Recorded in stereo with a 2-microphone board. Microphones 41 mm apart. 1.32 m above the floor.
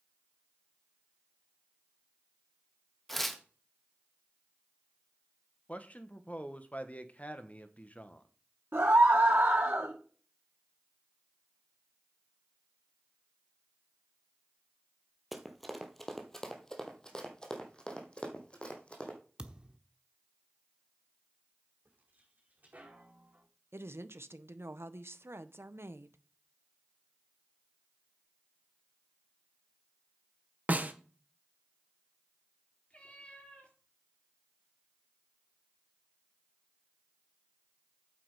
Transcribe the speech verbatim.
Question proposed by the Academy of Dijon. It is interesting to know how these threads are made.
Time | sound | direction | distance
3.1 | tearing paper | 5° left (ahead or behind) | 1.4 m
5.7 | a man speaking | 35° left (ahead or behind) | 1.2 m
8.7 | a scream | 50° right (ahead or behind) | 2.5 m
15.3 | running footsteps | centre (ahead or behind) | 1.7 m
19.4 | a thud | 20° right (ahead or behind) | 1.0 m
21.9 | footsteps | 45° right (ahead or behind) | 4.5 m
23.7 | a woman speaking | 70° right (ahead or behind) | 0.9 m
30.7 | a snare drum | 40° right (ahead or behind) | 1.1 m
32.9 | a cat meowing | 30° left (ahead or behind) | 6.5 m